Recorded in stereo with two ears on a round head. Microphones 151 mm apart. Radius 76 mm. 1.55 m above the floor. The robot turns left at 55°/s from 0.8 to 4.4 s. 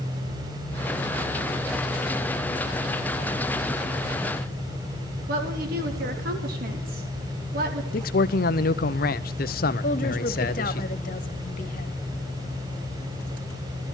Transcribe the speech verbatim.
What will you do with your accomplishments? What with... Dick's working on the Newcomb Ranch this summer, Mary said. Soldiers were picked out by the dozen in Behead.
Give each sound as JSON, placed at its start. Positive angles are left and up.
{"t": 5.3, "sound": "a woman speaking", "side_deg": -65, "distance_m": 3.5}
{"t": 7.9, "sound": "a man speaking", "side_deg": 60, "distance_m": 0.8}
{"t": 9.8, "sound": "a woman speaking", "side_deg": 55, "distance_m": 1.9}